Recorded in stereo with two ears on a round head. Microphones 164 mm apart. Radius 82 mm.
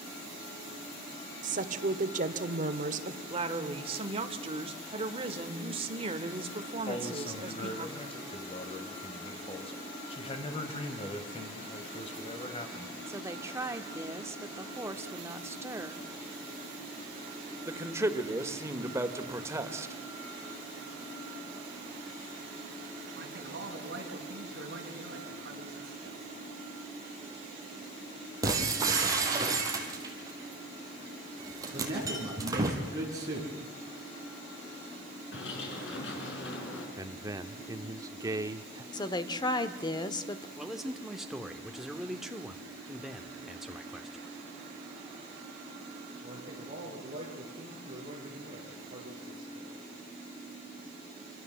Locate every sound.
1.4 s a woman speaking: 45° right (ahead or behind), 1.7 m
3.3 s a woman speaking: 30° right (ahead or behind), 1.7 m
6.9 s a man speaking: 30° left (ahead or behind), 3 m
13.1 s a woman speaking: 15° right (ahead or behind), 1.2 m
17.7 s a man speaking: 15° right (ahead or behind), 1.7 m
23.1 s a man speaking: 60° right (ahead or behind), 5 m
28.4 s breaking glass: 20° right (ahead or behind), 3.5 m
31.7 s a man speaking: 20° right (ahead or behind), 7 m
35.3 s a bird: 70° left (ahead or behind), 5.5 m
37.0 s a man speaking: 20° right (ahead or behind), 0.9 m
38.9 s a woman speaking: 25° left (ahead or behind), 1.3 m
40.6 s a man speaking: centre (ahead or behind), 1.4 m
46.2 s a man speaking: 25° right (ahead or behind), 8.5 m